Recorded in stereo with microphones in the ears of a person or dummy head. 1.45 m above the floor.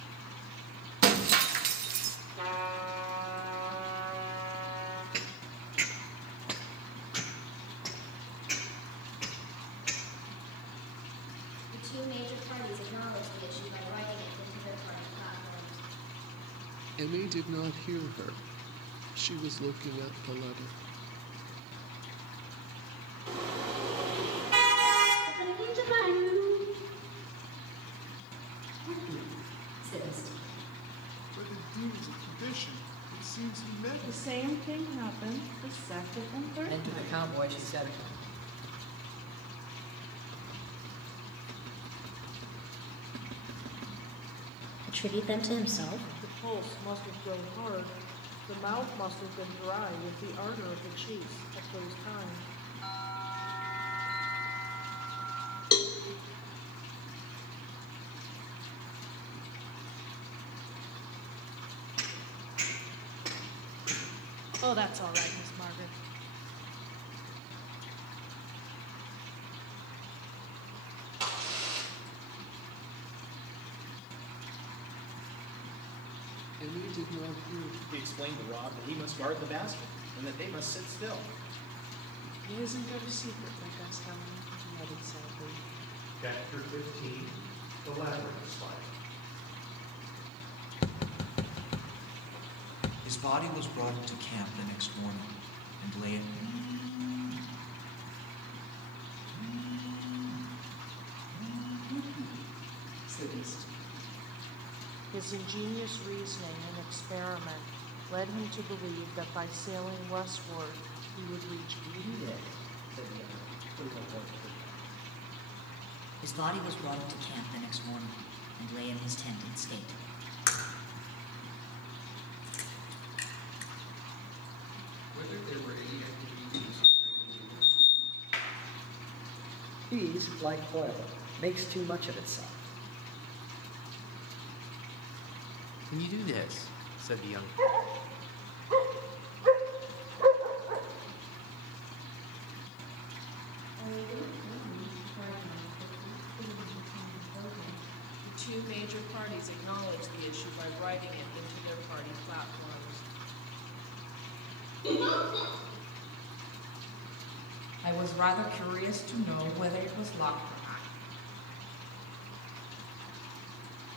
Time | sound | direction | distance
1.0 | breaking glass | 50° right (ahead or behind) | 1.1 m
2.4 | a trumpet | 40° right (ahead or behind) | 3.5 m
5.1 | footsteps | 20° right (ahead or behind) | 1.5 m
11.7 | a woman speaking | 50° left (ahead or behind) | 8.5 m
17.0 | a woman speaking | 60° right (ahead or behind) | 0.6 m
23.3 | a car horn | 35° right (ahead or behind) | 4.5 m
25.3 | singing | 65° right (ahead or behind) | 1.7 m
28.8 | a woman speaking | 35° right (ahead or behind) | 7 m
31.4 | a man speaking | 80° left | 1.6 m
34.1 | a woman speaking | 10° right (ahead or behind) | 1.0 m
36.7 | a man speaking | 75° right (ahead or behind) | 1.5 m
38.0 | tapping | 70° right (ahead or behind) | 2.5 m
44.9 | a woman speaking | 5° left (ahead or behind) | 1.9 m
46.2 | a woman speaking | 25° left (ahead or behind) | 1.2 m
52.8 | a bell | 5° left (ahead or behind) | 4.5 m
55.7 | a cowbell | 20° left (ahead or behind) | 0.5 m
62.0 | footsteps | 45° right (ahead or behind) | 5 m
64.6 | a woman speaking | 60° right (ahead or behind) | 1.0 m
71.2 | a crack | 30° right (ahead or behind) | 7 m
76.6 | a woman speaking | centre (ahead or behind) | 3 m
77.9 | a man speaking | 15° right (ahead or behind) | 2.5 m
82.5 | a woman speaking | 5° left (ahead or behind) | 1.9 m
86.2 | a man speaking | 10° left (ahead or behind) | 5 m
90.8 | tapping | 30° left (ahead or behind) | 0.6 m
93.0 | a man speaking | 65° left (ahead or behind) | 2 m
96.3 | a phone buzzing | 10° left (ahead or behind) | 5 m
101.9 | a woman speaking | 45° left (ahead or behind) | 8 m
105.1 | a woman speaking | 20° right (ahead or behind) | 0.8 m
111.8 | a man speaking | 35° right (ahead or behind) | 2.5 m
116.2 | a man speaking | 55° left (ahead or behind) | 2.5 m
120.5 | a crack | 50° left (ahead or behind) | 1.9 m
125.1 | a man speaking | 80° left | 5 m
126.5 | a fire alarm | 70° left (ahead or behind) | 3.5 m
128.3 | a clap | 35° left (ahead or behind) | 2.0 m
129.9 | a man speaking | 15° right (ahead or behind) | 1.3 m
135.9 | a man speaking | 75° left (ahead or behind) | 0.6 m
137.6 | a dog barking | 15° right (ahead or behind) | 0.8 m
143.8 | a woman speaking | 20° left (ahead or behind) | 6.5 m
148.2 | a woman speaking | 80° left | 1.8 m
154.8 | a giggle | 25° left (ahead or behind) | 7.5 m
157.8 | a woman speaking | 80° left | 2.5 m